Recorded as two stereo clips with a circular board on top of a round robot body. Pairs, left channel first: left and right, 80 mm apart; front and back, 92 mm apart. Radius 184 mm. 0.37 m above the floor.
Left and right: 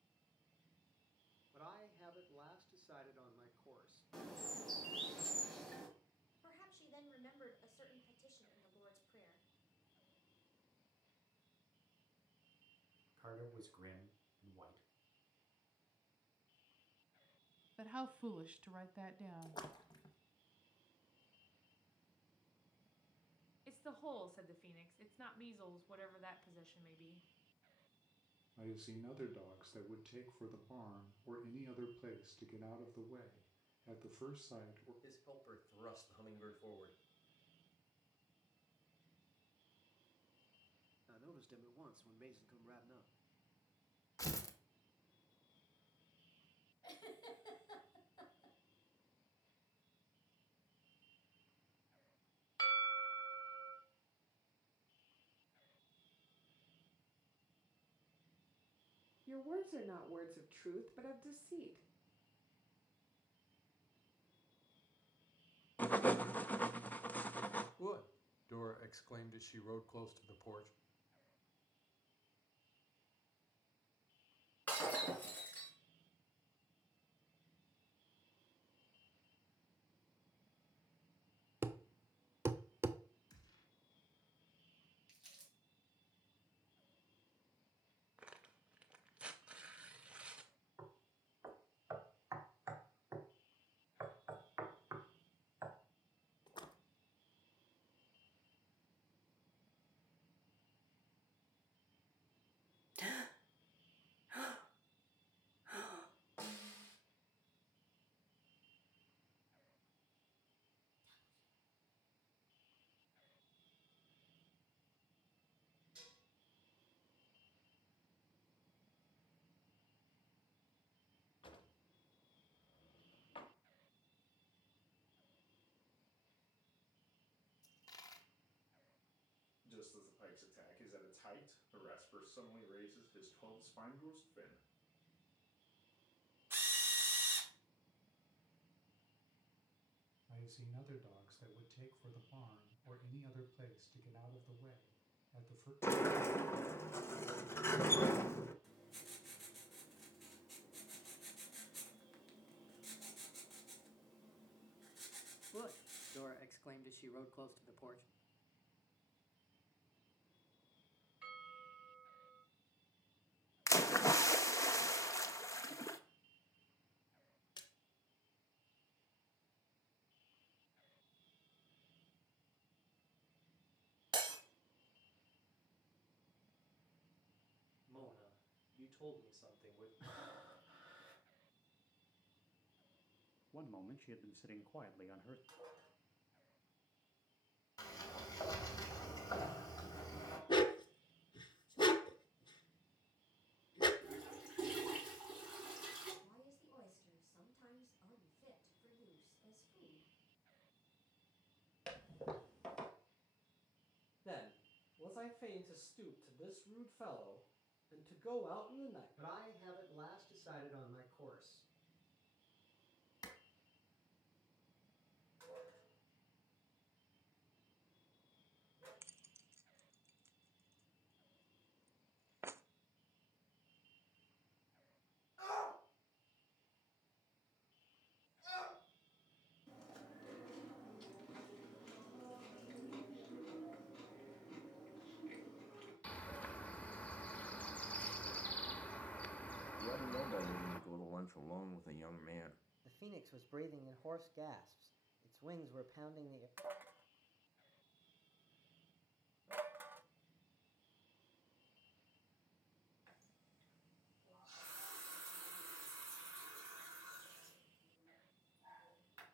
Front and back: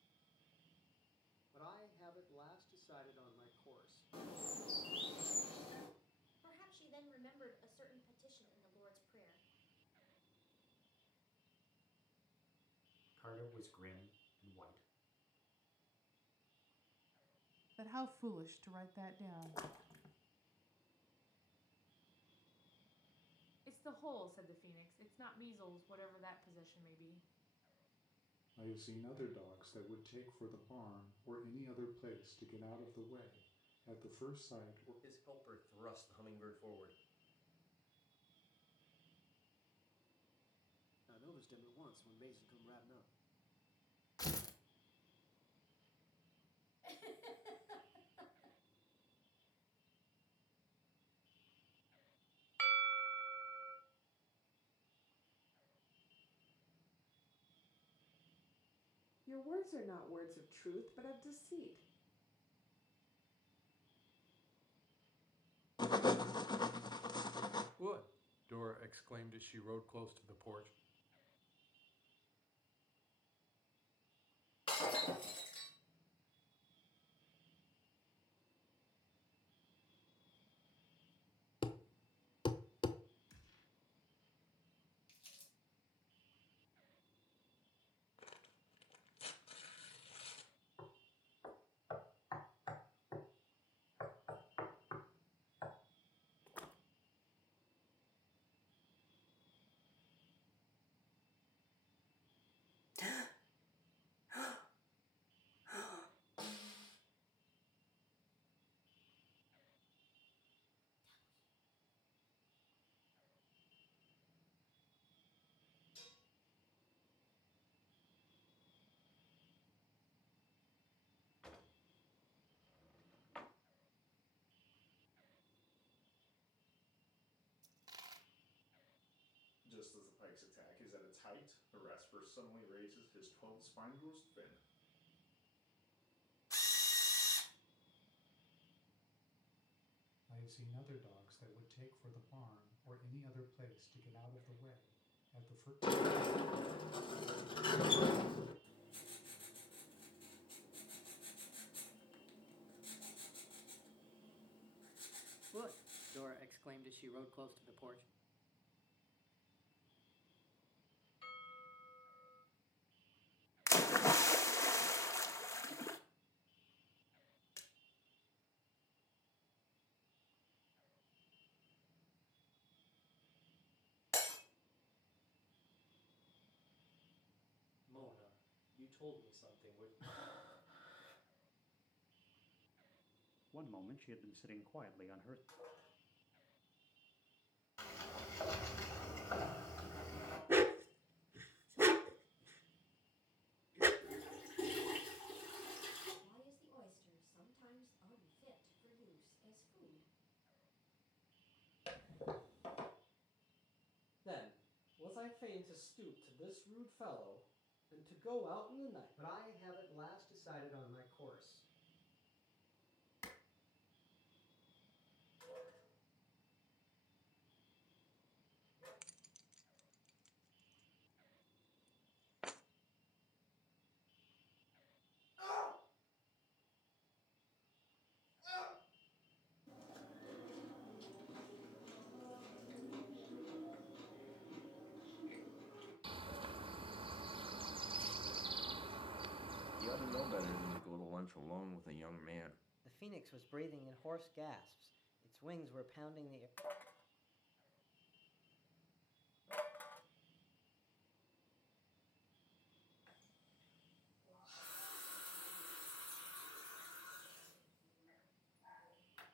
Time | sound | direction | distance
1.5 | a man speaking | 15° right | 1.8 m
4.1 | a bird | 5° left | 2.5 m
6.4 | a woman speaking | 40° left | 3 m
13.2 | a man speaking | 55° right | 3 m
17.8 | a woman speaking | 155° right | 1.0 m
19.4 | a splash | 55° left | 0.6 m
23.7 | a woman speaking | 15° left | 1.8 m
28.6 | a man speaking | 10° right | 1.7 m
35.0 | a man speaking | 55° left | 2.5 m
41.1 | a man speaking | 15° right | 1.5 m
44.2 | tearing paper | 45° left | 1.1 m
46.8 | a giggle | 55° left | 2.5 m
52.6 | a bell | 65° left | 2 m
59.3 | a woman speaking | 30° right | 1.5 m
65.8 | writing | 25° left | 0.8 m
67.8 | a man speaking | 115° left | 1.1 m
74.7 | breaking glass | 20° left | 3.5 m
81.6 | a thud | 30° right | 0.6 m
83.3 | a gunshot | 50° left | 1.1 m
85.1 | crumpling | 5° right | 3.5 m
88.2 | tearing paper | 15° right | 0.5 m
90.8 | knocking | 35° right | 1.6 m
96.5 | a splash | 75° left | 0.9 m
103.0 | a gasp | 30° right | 1.7 m
106.4 | a snare drum | 30° left | 3 m
111.0 | whispering | 30° right | 5 m
116.0 | dishes clattering | 10° right | 5.5 m
121.4 | a drawer | 85° left | 0.7 m
127.6 | a dropped coin | 135° left | 0.6 m
129.6 | a man speaking | 20° left | 3 m
136.5 | a drill | 35° right | 1.6 m
140.3 | a man speaking | 40° right | 3.5 m
145.8 | a sliding door | 30° left | 0.7 m
148.6 | writing | straight ahead | 2.5 m
155.5 | a man speaking | 120° left | 1.0 m
161.2 | a bell | 10° right | 4.5 m
163.7 | a splash | 50° left | 0.8 m
167.6 | a splash | 60° left | 0.5 m
174.1 | breaking glass | 60° right | 2.0 m
177.9 | a man speaking | 10° right | 3.5 m
180.0 | breathing | 10° right | 4.5 m
183.5 | a man speaking | 60° left | 0.8 m
185.5 | dishes clattering | 50° right | 4 m
187.8 | a sliding door | 55° left | 2.5 m
190.5 | a dog barking | 115° left | 0.7 m
194.0 | a toilet flushing | 10° right | 5.5 m
196.2 | a woman speaking | 40° left | 3.5 m
201.9 | a toilet flushing | 10° left | 2 m
204.2 | a man speaking | 20° left | 1.9 m
209.2 | a man speaking | 30° right | 4 m
213.2 | a clap | 55° left | 2.5 m
215.4 | dishes clattering | 30° right | 4.5 m
219.0 | keys jangling | 100° right | 0.5 m
225.4 | a shout | 35° left | 3.5 m
229.7 | chewing | 10° left | 4 m
236.0 | a bird | 165° left | 0.6 m
239.8 | a man speaking | 80° left | 0.9 m
242.8 | a man speaking | 85° right | 1.0 m
246.6 | dishes clattering | 50° right | 0.6 m
253.1 | a running tap | 35° right | 4 m